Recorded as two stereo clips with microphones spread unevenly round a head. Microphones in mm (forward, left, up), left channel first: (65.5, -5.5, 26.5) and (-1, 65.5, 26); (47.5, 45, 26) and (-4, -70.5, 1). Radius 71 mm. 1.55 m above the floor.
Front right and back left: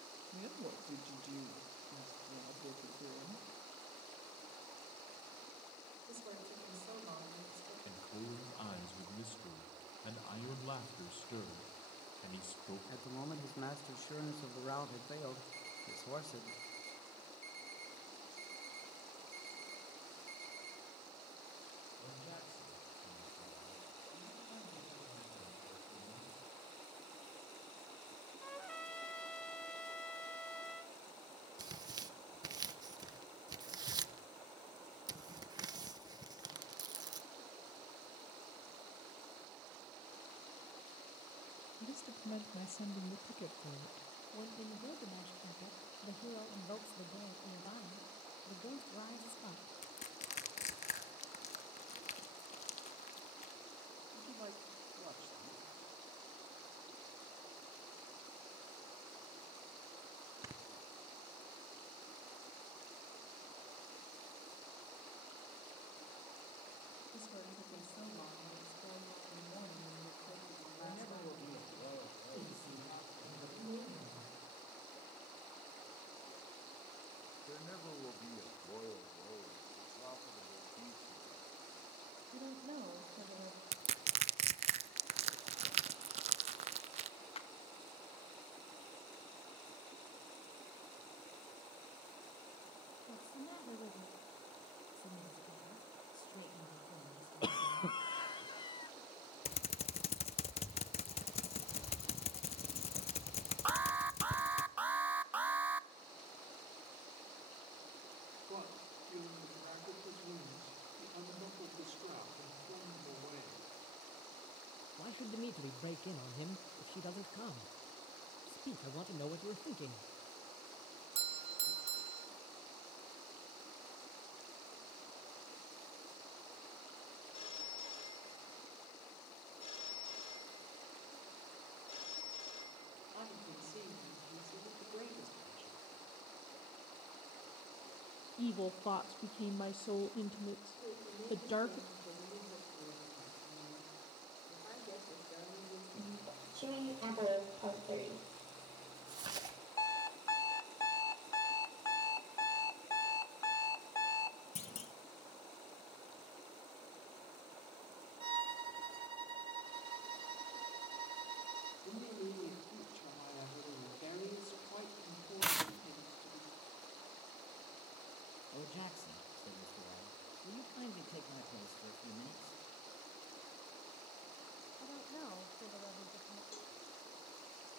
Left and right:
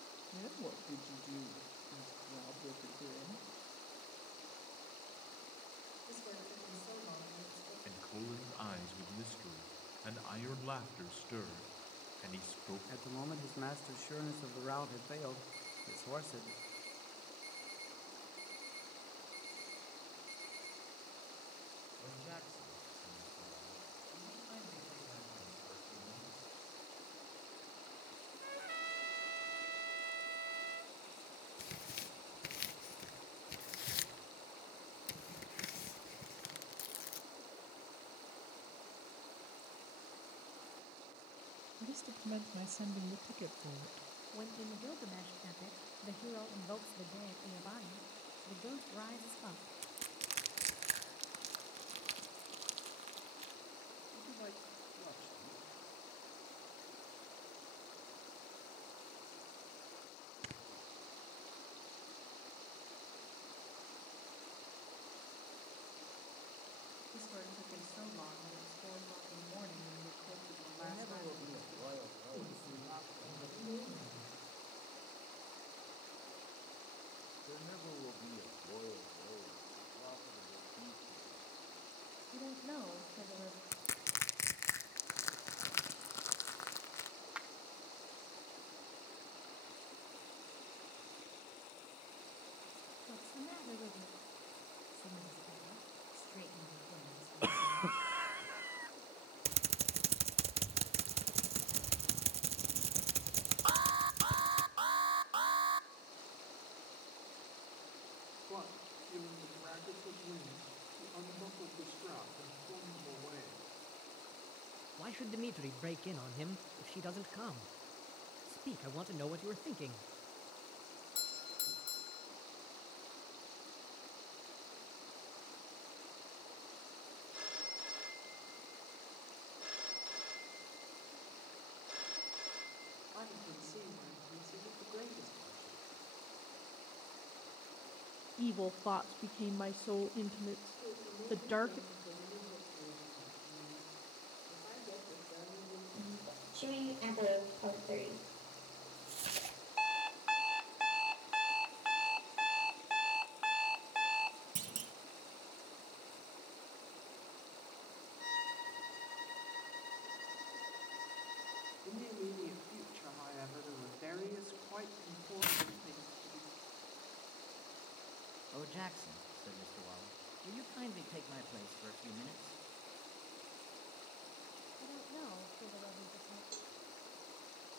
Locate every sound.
0.3 s a woman speaking: 135° left, 2 m
6.1 s a woman speaking: 110° left, 7.5 m
7.8 s a man speaking: 15° right, 1.9 m
12.9 s a man speaking: straight ahead, 1.2 m
15.5 s an alarm: 175° left, 8 m
22.0 s a man speaking: 20° right, 7.5 m
28.4 s a trumpet: 130° right, 1.4 m
31.6 s tearing paper: 85° left, 1.1 m
41.8 s a woman speaking: 80° right, 0.6 m
44.3 s a woman speaking: 10° right, 1.1 m
49.8 s crushing: 75° right, 1.6 m
54.1 s a man speaking: 100° left, 3 m
60.4 s snoring: 160° right, 0.9 m
67.1 s a woman speaking: 15° right, 3.5 m
70.8 s a man speaking: 55° right, 2.5 m
72.3 s a woman speaking: 145° left, 7 m
77.5 s a man speaking: 20° left, 2 m
82.3 s a woman speaking: 155° left, 2.5 m
83.7 s crushing: 140° left, 0.9 m
87.3 s a clap: 30° right, 2 m
93.1 s a woman speaking: 5° right, 2.5 m
97.4 s a cough: 35° right, 0.6 m
99.5 s typing on a keyboard: 75° right, 0.5 m
103.7 s an alarm: 155° right, 0.7 m
108.5 s a woman speaking: 165° left, 4 m
115.0 s a man speaking: 20° right, 0.6 m
121.2 s a doorbell: 125° left, 0.7 m
127.3 s a phone ringing: 30° right, 3 m
133.1 s a woman speaking: 175° left, 3.5 m
138.4 s a woman speaking: 15° right, 0.7 m
140.8 s a woman speaking: 10° left, 4.5 m
145.9 s chewing: 165° right, 1.5 m
149.8 s an alarm clock: 15° right, 0.7 m
154.6 s a clunk: 85° right, 1.6 m
158.2 s a violin: 100° left, 1.9 m
161.8 s a woman speaking: 30° right, 4 m
165.4 s tearing paper: 45° left, 1.2 m
168.5 s a man speaking: 30° right, 1.8 m
174.8 s a woman speaking: 15° left, 1.2 m
176.5 s a cowbell: 95° right, 1.1 m